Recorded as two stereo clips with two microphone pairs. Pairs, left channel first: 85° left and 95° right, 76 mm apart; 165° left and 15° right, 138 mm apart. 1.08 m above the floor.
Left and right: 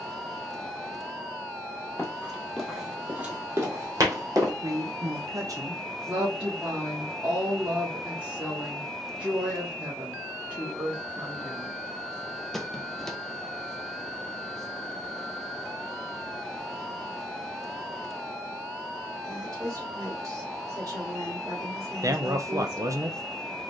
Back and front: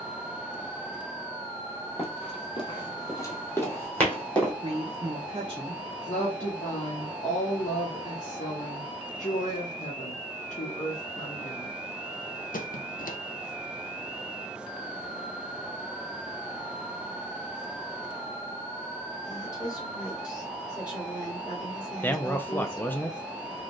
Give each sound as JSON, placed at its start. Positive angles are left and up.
{"t": 2.0, "sound": "running footsteps", "azimuth_deg": 140, "distance_m": 1.4}
{"t": 4.6, "sound": "a woman speaking", "azimuth_deg": -65, "distance_m": 0.6}
{"t": 6.1, "sound": "a woman speaking", "azimuth_deg": -170, "distance_m": 1.4}
{"t": 12.5, "sound": "a squeak", "azimuth_deg": 175, "distance_m": 0.6}
{"t": 19.2, "sound": "a woman speaking", "azimuth_deg": -135, "distance_m": 2.0}
{"t": 22.0, "sound": "a man speaking", "azimuth_deg": -125, "distance_m": 0.7}